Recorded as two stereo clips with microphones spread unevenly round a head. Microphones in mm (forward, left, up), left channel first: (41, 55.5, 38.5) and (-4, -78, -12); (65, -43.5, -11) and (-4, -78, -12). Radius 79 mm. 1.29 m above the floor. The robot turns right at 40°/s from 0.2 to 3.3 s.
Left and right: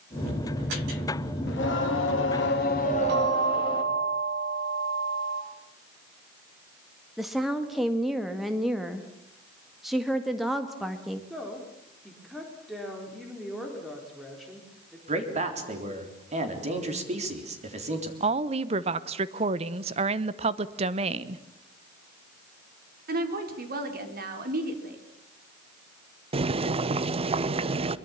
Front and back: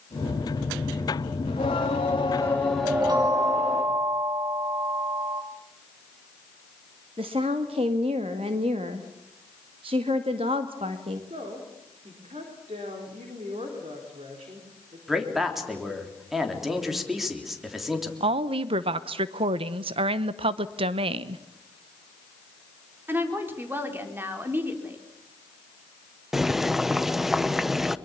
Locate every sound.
1.5 s singing: 60° left, 3 m; by 3.8 s 135° left, 3 m
2.8 s a chime: 125° right, 2.5 m; by 5.4 s 105° right, 2.5 m
7.2 s a woman speaking: 160° left, 1.7 m
11.3 s a woman speaking: 165° left, 4 m
15.1 s a man speaking: 65° right, 3.5 m
18.2 s a woman speaking: 155° right, 0.9 m
23.1 s a woman speaking: 90° right, 4 m
26.3 s boiling: 65° right, 0.9 m